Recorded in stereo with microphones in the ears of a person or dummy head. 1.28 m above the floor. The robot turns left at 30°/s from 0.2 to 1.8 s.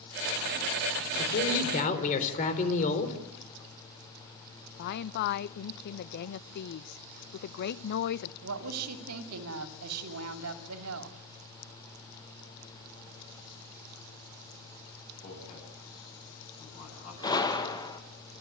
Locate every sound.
1.2 s a man speaking: 60° left (ahead or behind), 3.5 m; by 3.2 s 45° left (ahead or behind), 3.5 m
4.8 s a woman speaking: 60° left (ahead or behind), 0.6 m
8.4 s a woman speaking: 80° right, 2.5 m
15.2 s a man speaking: 40° left (ahead or behind), 9.5 m
17.2 s a gunshot: 20° left (ahead or behind), 1.7 m